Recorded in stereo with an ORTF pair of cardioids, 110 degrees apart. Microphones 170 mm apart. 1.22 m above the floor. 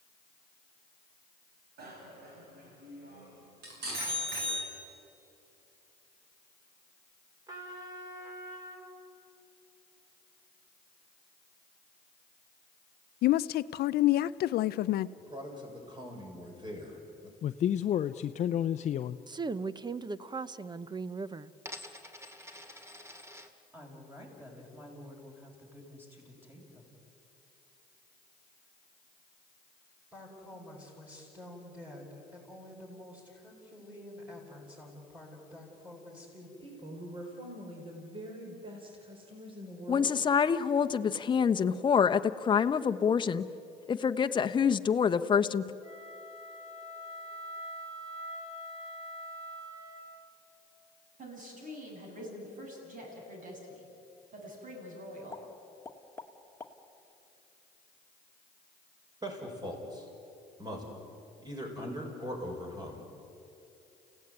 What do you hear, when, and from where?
1.8 s a bicycle bell: 65° right, 5.5 m
3.6 s cutlery clinking: 70° right, 8 m
7.5 s a trumpet: 20° right, 5.5 m
13.2 s a woman speaking: 70° left, 0.8 m
15.2 s a man speaking: 25° right, 6.5 m
17.4 s a man speaking: 45° left, 0.6 m
19.3 s a woman speaking: 25° right, 0.8 m
21.6 s a dropped coin: 15° right, 2 m
23.7 s a woman speaking: 10° right, 6.5 m
30.1 s a woman speaking: 10° right, 7 m
36.6 s a woman speaking: 30° right, 4 m
39.9 s a woman speaking: 25° left, 0.9 m
45.8 s a flute: 20° right, 8 m
51.2 s a woman speaking: 50° right, 9 m
55.3 s a pop: 15° left, 2.0 m
59.2 s a man speaking: 25° right, 6.5 m